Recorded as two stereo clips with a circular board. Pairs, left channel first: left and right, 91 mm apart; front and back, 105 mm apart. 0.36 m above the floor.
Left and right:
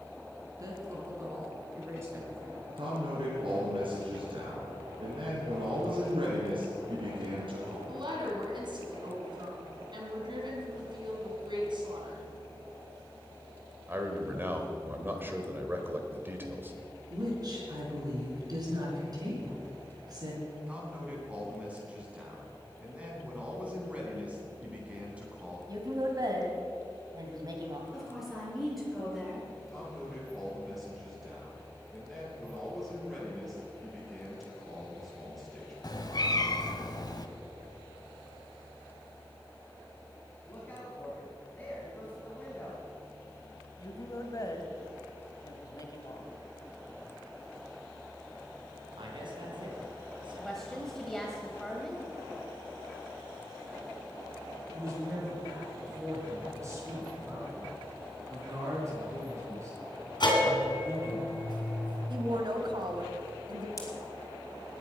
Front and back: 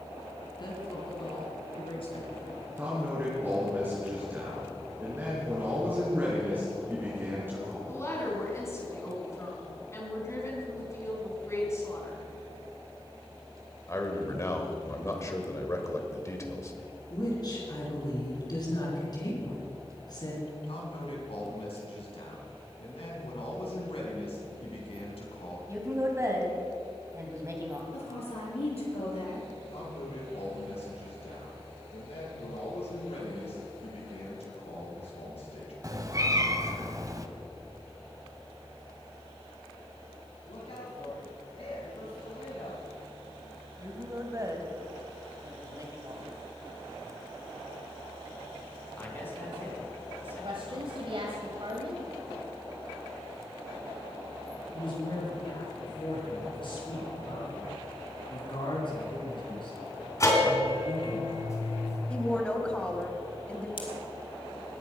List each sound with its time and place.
0.6 s a woman speaking: 45° right, 3.5 m; by 2.7 s 25° right, 5 m
2.8 s a man speaking: 110° right, 4 m
7.9 s a woman speaking: 60° right, 4 m
13.9 s a man speaking: 40° right, 1.6 m
17.1 s a woman speaking: 50° right, 5 m
20.7 s a man speaking: 15° right, 4 m
25.7 s a woman speaking: 125° right, 3 m
27.9 s a woman speaking: straight ahead, 5.5 m
29.7 s a man speaking: straight ahead, 6.5 m
35.8 s a cat meowing: 125° left, 0.9 m
40.5 s a man speaking: 20° left, 2.5 m
43.8 s a woman speaking: 130° left, 1.7 m
49.0 s a man speaking: 70° right, 4 m
50.4 s a woman speaking: 175° left, 1.6 m
54.7 s a man speaking: 35° right, 5 m
60.2 s a bell: 55° left, 3 m
62.1 s a woman speaking: 80° right, 1.7 m
63.8 s a pop: 35° left, 3 m